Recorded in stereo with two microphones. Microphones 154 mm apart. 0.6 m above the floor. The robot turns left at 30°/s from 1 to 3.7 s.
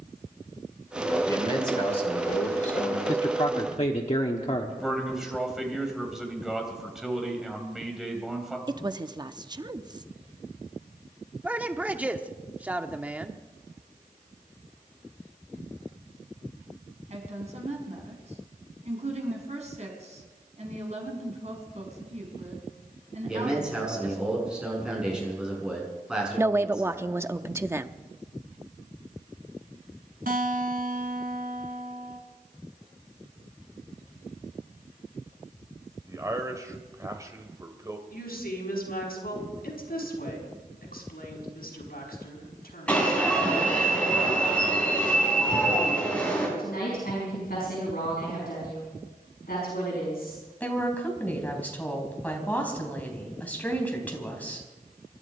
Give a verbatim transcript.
The immense house on the old stone. Mister Crocker played a daring card. Burning of straw figures representing gods of fertility and on May Day bonfire. It was his last chance. Burning bridges, shouted the man. I've done some mathematics, including the first six and the eleventh and twelfth books of Euclid. And the immense house on the old stone foundations was of wood, plastered. No way but walking was open to them. The Irish passion for pilgrims. You see, Miss Maxwell, it's this way, explained Mister Baxter, turning. Tonight I'm confessing the wrong I have done you. That's what it is. They were accompanied, I was told, by a Boston lady, a stranger to us.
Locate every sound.
1.3 s a man speaking: 155° left, 2 m; by 3.0 s 105° left, 2 m
3.1 s a man speaking: 35° left (ahead or behind), 1.1 m; by 4.8 s 45° left (ahead or behind), 1.1 m
4.7 s a man speaking: 5° right (ahead or behind), 3.5 m
8.7 s a woman speaking: 25° right (ahead or behind), 0.7 m
11.4 s a man speaking: 10° right (ahead or behind), 1.0 m
17.1 s a woman speaking: 45° right (ahead or behind), 4.5 m
23.3 s a man speaking: 5° right (ahead or behind), 6.5 m
26.4 s a woman speaking: 15° right (ahead or behind), 0.6 m
30.3 s a guitar: 70° right (ahead or behind), 1.8 m
36.1 s a man speaking: 20° right (ahead or behind), 2 m
38.1 s a woman speaking: 80° left, 5 m
42.9 s an alarm: 10° left (ahead or behind), 4.5 m
46.6 s a woman speaking: 75° left (ahead or behind), 5.5 m
50.6 s a woman speaking: 10° left (ahead or behind), 3.5 m